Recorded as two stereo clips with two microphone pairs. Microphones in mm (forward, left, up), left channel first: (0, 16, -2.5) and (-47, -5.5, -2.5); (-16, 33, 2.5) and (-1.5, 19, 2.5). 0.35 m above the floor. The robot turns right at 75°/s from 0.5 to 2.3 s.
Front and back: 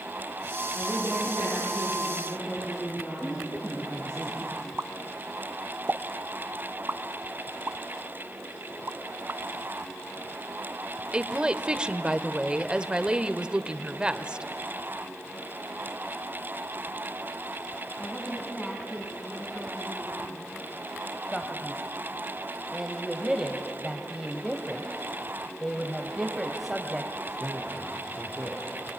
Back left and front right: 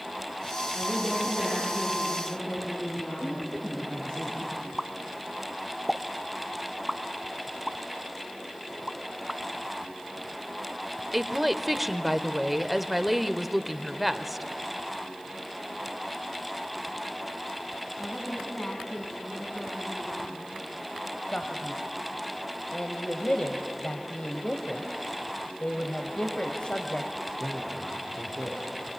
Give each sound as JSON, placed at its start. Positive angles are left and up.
{"t": 0.7, "sound": "a woman speaking", "azimuth_deg": -20, "distance_m": 7.5}
{"t": 3.2, "sound": "a woman speaking", "azimuth_deg": 100, "distance_m": 5.5}
{"t": 4.8, "sound": "a pop", "azimuth_deg": -120, "distance_m": 0.6}
{"t": 11.1, "sound": "a woman speaking", "azimuth_deg": -125, "distance_m": 0.9}
{"t": 18.0, "sound": "a woman speaking", "azimuth_deg": 110, "distance_m": 4.0}
{"t": 21.3, "sound": "a man speaking", "azimuth_deg": 120, "distance_m": 1.7}
{"t": 27.3, "sound": "a man speaking", "azimuth_deg": 100, "distance_m": 6.0}